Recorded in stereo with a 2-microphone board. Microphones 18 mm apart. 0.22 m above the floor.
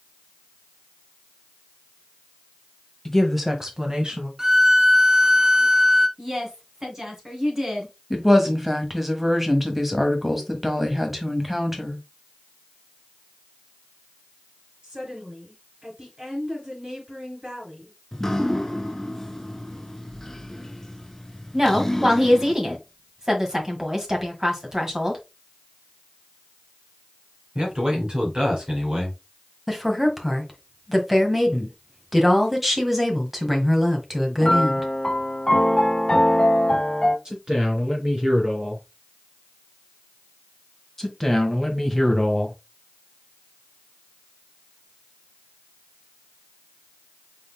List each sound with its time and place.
3.0 s a woman speaking: 20° left (ahead or behind), 1.0 m; by 4.3 s 55° right (ahead or behind), 1.6 m
4.4 s a violin: 20° right (ahead or behind), 0.5 m
6.2 s a woman speaking: 30° right (ahead or behind), 2.5 m
8.1 s a woman speaking: 15° right (ahead or behind), 1.2 m
14.8 s a woman speaking: 50° right (ahead or behind), 3.5 m
18.1 s dripping: 15° left (ahead or behind), 0.7 m
21.5 s a woman speaking: 30° right (ahead or behind), 1.7 m
27.6 s a man speaking: 55° right (ahead or behind), 2.5 m
29.7 s a woman speaking: 10° right (ahead or behind), 1.3 m
34.4 s a piano: 40° left (ahead or behind), 1.7 m
37.2 s a man speaking: 40° right (ahead or behind), 3.5 m
41.0 s a man speaking: 10° left (ahead or behind), 1.4 m